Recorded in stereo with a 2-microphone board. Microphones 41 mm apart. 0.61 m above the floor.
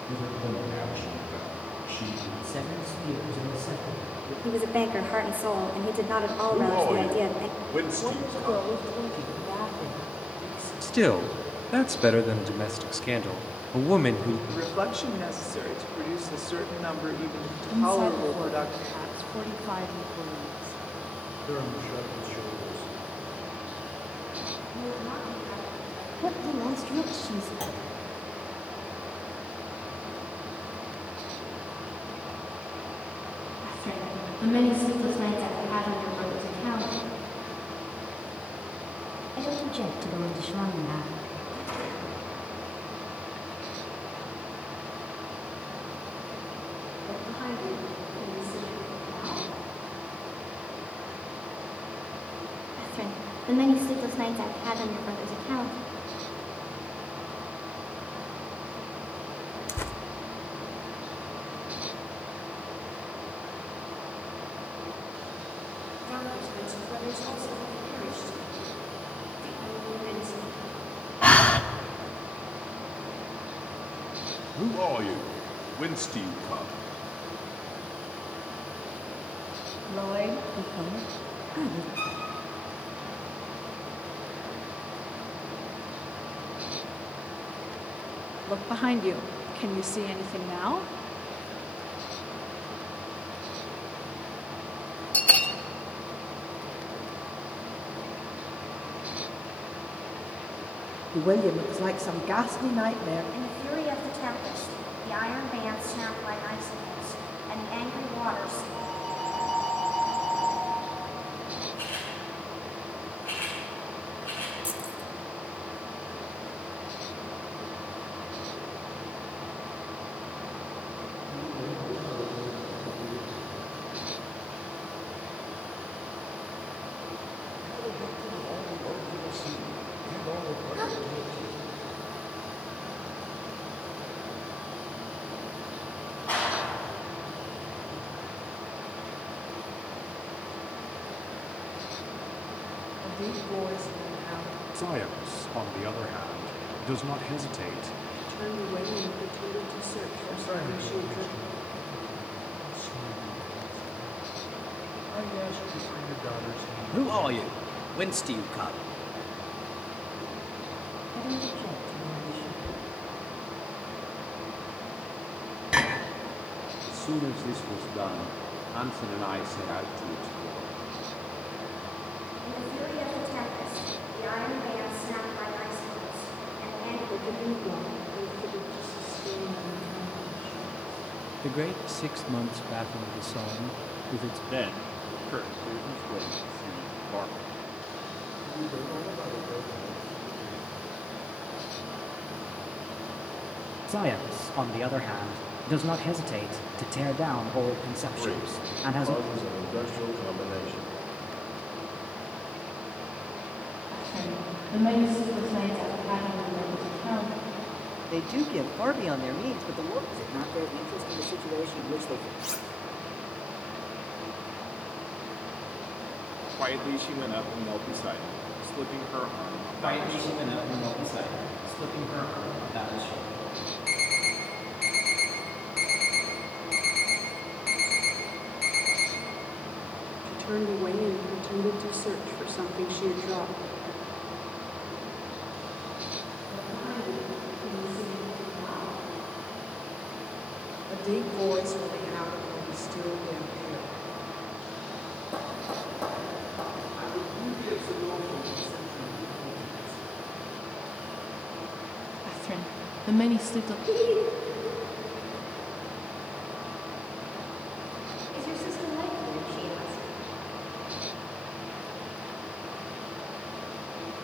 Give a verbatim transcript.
Seven spears in the second. He was a banker, heart and soul, and he did not at all relish the idea of banking. Still, that's better than a domestic scandal. A woman who... The reflection necessary to produce a certain number, even tolerable production. Perhaps forty-five equal units. Durham shrugged his shoulders. What demonstrable cheese? The many sleepless nights I've had on your brother's account. I don't object to go into Schlangen now. But behind you, in the city now. Catherine, the many sleepless nights I've had on your brother's account. Who are you? Whence do you come? Lloyd, you come? Look behind you. Can you see anything now? William, it was like some ghastly nightmare. In the fury of the tempest, the iron bands snapped like icicles, and the angry waters... Science, on the other hand, does not hesitate. Turned away and continued to search for something she had driven. I asked you for your daughter's name. Who are you? Whence do you come? I don't object to your As soon as this was done, Anson and I set out to explore. In the fury of the tempest, the iron bands snapped like icicles, and the The great six months Battle of the Somme, with its then curtain cleared its way through bark. Science, on the other hand, does not hesitate to tear down old conceptions and has a industrial combination. The many sleepless nights I've had on the brother's account. They do give far beyond their means, but the war is it not their interest in the situation in which they face. Quietly she went up and knelt beside him, slipping her arm. Quietly she went up and knelt beside him, slipping her arm about his shoulder. She turned away and pretended to search for something she had dropped. A deep voice rang out of the still damp air. Catherine, the many sleepless... Is your sister like you? She asked.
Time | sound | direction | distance
0.1 | a man speaking | 55° left (ahead or behind) | 8.5 m
2.4 | a man speaking | 25° left (ahead or behind) | 7 m
4.4 | a woman speaking | 45° right (ahead or behind) | 1.5 m
6.5 | a man speaking | 55° right (ahead or behind) | 1.6 m
8.0 | a woman speaking | 40° left (ahead or behind) | 2.5 m
10.8 | a man speaking | 10° left (ahead or behind) | 0.7 m
14.5 | a woman speaking | 10° right (ahead or behind) | 1.5 m
17.7 | a woman speaking | 40° right (ahead or behind) | 1.1 m
21.5 | a man speaking | 60° left (ahead or behind) | 2.5 m
24.6 | a woman speaking | 75° left (ahead or behind) | 5 m
26.2 | a woman speaking | centre (ahead or behind) | 1.6 m
27.6 | a clunk | 5° right (ahead or behind) | 2 m
33.6 | a woman speaking | 45° left (ahead or behind) | 7 m
39.4 | a woman speaking | 15° right (ahead or behind) | 2 m
41.5 | a rattle | 85° left | 8 m
47.0 | a woman speaking | 50° left (ahead or behind) | 9 m
52.8 | a woman speaking | 35° right (ahead or behind) | 1.5 m
59.7 | tearing paper | 85° left | 0.8 m
66.0 | a woman speaking | 20° right (ahead or behind) | 6.5 m
71.2 | breathing | 35° left (ahead or behind) | 0.7 m
74.6 | a man speaking | 20° left (ahead or behind) | 0.9 m
79.9 | a woman speaking | 40° right (ahead or behind) | 1.0 m
82.0 | a violin | 80° left | 6 m
88.5 | a woman speaking | 15° right (ahead or behind) | 0.7 m
95.1 | a bell | 40° left (ahead or behind) | 0.9 m
101.1 | a woman speaking | 5° left (ahead or behind) | 1.0 m
103.3 | a woman speaking | 30° left (ahead or behind) | 3.5 m
108.7 | a phone ringing | 70° left (ahead or behind) | 6.5 m
111.8 | a camera shutter | 55° left (ahead or behind) | 7.5 m
114.6 | keys jangling | 40° right (ahead or behind) | 1.5 m
121.3 | a man speaking | 80° left | 7.5 m
127.7 | a man speaking | centre (ahead or behind) | 2.5 m
130.8 | a gasp | 35° right (ahead or behind) | 1.3 m
136.3 | a clap | 40° left (ahead or behind) | 5.5 m
143.0 | a woman speaking | 30° right (ahead or behind) | 2.0 m
144.8 | a man speaking | 10° right (ahead or behind) | 0.9 m
148.2 | a woman speaking | 50° left (ahead or behind) | 2.0 m
150.2 | a man speaking | 50° left (ahead or behind) | 2 m
156.9 | a man speaking | 10° left (ahead or behind) | 0.6 m
161.2 | a woman speaking | 75° left (ahead or behind) | 4 m
162.6 | knocking | 20° right (ahead or behind) | 1.9 m
166.9 | a man speaking | centre (ahead or behind) | 1.0 m
172.4 | a woman speaking | 80° left | 9.5 m
177.1 | a woman speaking | 50° left (ahead or behind) | 1.9 m
181.4 | a man speaking | 5° right (ahead or behind) | 0.6 m
184.5 | a man speaking | 25° right (ahead or behind) | 0.6 m
188.4 | a man speaking | 10° left (ahead or behind) | 3 m
193.9 | a man speaking | 15° right (ahead or behind) | 0.7 m
198.2 | a man speaking | 15° left (ahead or behind) | 2 m
203.9 | a woman speaking | 20° right (ahead or behind) | 4 m
208.1 | a man speaking | 25° right (ahead or behind) | 0.8 m
210.1 | a man speaking | 65° right (ahead or behind) | 1.3 m
212.4 | cutlery clinking | 20° right (ahead or behind) | 1.5 m
216.6 | a man speaking | 50° right (ahead or behind) | 1.1 m
219.8 | a man speaking | 45° left (ahead or behind) | 5.5 m
223.9 | an alarm | centre (ahead or behind) | 6.5 m
230.2 | a woman speaking | 40° right (ahead or behind) | 1.9 m
236.5 | a woman speaking | 80° left | 9.5 m
240.9 | a woman speaking | 5° left (ahead or behind) | 3 m
245.3 | tapping | 5° left (ahead or behind) | 8.5 m
247.0 | a man speaking | 50° left (ahead or behind) | 7.5 m
252.3 | a woman speaking | 5° left (ahead or behind) | 0.7 m
253.9 | laughter | 20° right (ahead or behind) | 1.5 m
258.3 | a woman speaking | 15° left (ahead or behind) | 9.5 m